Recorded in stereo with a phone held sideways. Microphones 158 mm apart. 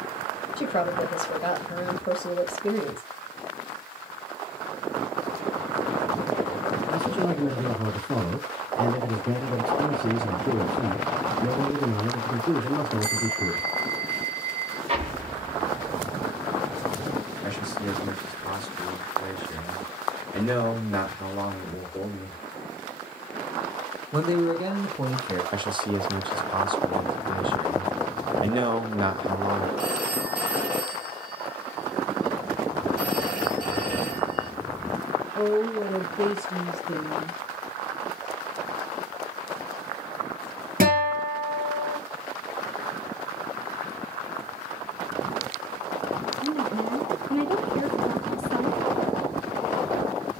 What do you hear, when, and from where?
0.6 s a woman speaking: 35° left (ahead or behind), 1.3 m
6.9 s a man speaking: 5° right (ahead or behind), 1.9 m
13.0 s a bell: 25° left (ahead or behind), 2.5 m
14.9 s an explosion: 40° right (ahead or behind), 1.2 m
17.4 s a man speaking: centre (ahead or behind), 2.5 m
24.1 s a man speaking: 25° right (ahead or behind), 1.0 m
25.5 s a man speaking: 30° right (ahead or behind), 0.6 m
29.8 s a phone ringing: 5° right (ahead or behind), 3.5 m
35.4 s a woman speaking: 20° left (ahead or behind), 0.9 m
40.8 s a guitar: 60° right (ahead or behind), 1.4 m
46.4 s a woman speaking: 40° right (ahead or behind), 1.0 m